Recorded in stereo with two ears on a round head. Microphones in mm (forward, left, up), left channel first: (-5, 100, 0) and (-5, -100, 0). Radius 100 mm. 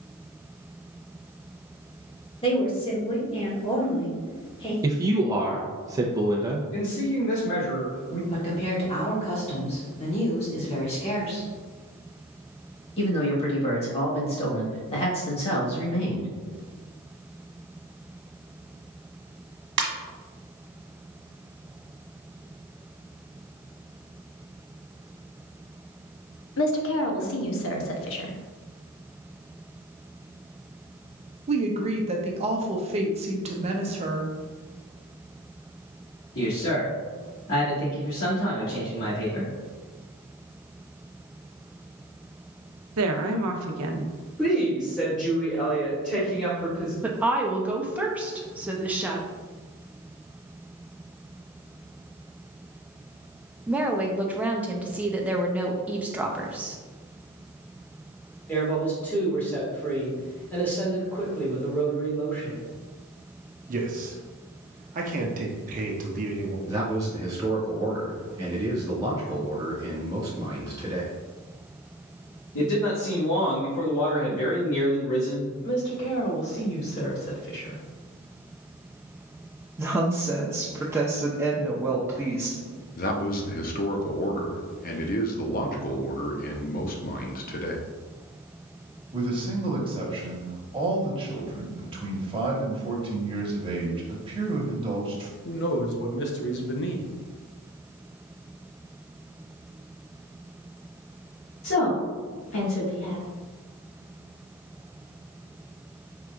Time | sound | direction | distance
2.4 | a woman speaking | 25° left (ahead or behind) | 1.3 m
4.8 | a man speaking | 15° right (ahead or behind) | 0.5 m
6.7 | a man speaking | 60° left (ahead or behind) | 1.9 m
8.3 | a woman speaking | 30° left (ahead or behind) | 1.0 m
13.0 | a man speaking | 25° left (ahead or behind) | 1.4 m
19.8 | a ringtone | 55° right (ahead or behind) | 1.5 m
26.6 | a woman speaking | 60° left (ahead or behind) | 0.8 m
31.5 | a woman speaking | 25° right (ahead or behind) | 0.6 m
36.4 | a man speaking | 50° left (ahead or behind) | 1.5 m
43.0 | a woman speaking | 75° right (ahead or behind) | 0.7 m
44.4 | a woman speaking | 5° left (ahead or behind) | 1.1 m
47.0 | a woman speaking | 5° right (ahead or behind) | 0.6 m
53.7 | a woman speaking | 5° right (ahead or behind) | 0.5 m
58.5 | a man speaking | 10° left (ahead or behind) | 1.6 m
63.7 | a man speaking | 35° right (ahead or behind) | 0.7 m
66.7 | a man speaking | 15° right (ahead or behind) | 1.8 m
72.5 | a man speaking | 85° left | 1.4 m
75.6 | a woman speaking | 50° left (ahead or behind) | 1.8 m
79.8 | a woman speaking | 10° right (ahead or behind) | 0.6 m
83.0 | a man speaking | 40° left (ahead or behind) | 0.7 m
89.1 | a man speaking | 25° right (ahead or behind) | 1.2 m
95.5 | a man speaking | 50° left (ahead or behind) | 0.8 m
101.6 | a woman speaking | 55° left (ahead or behind) | 1.8 m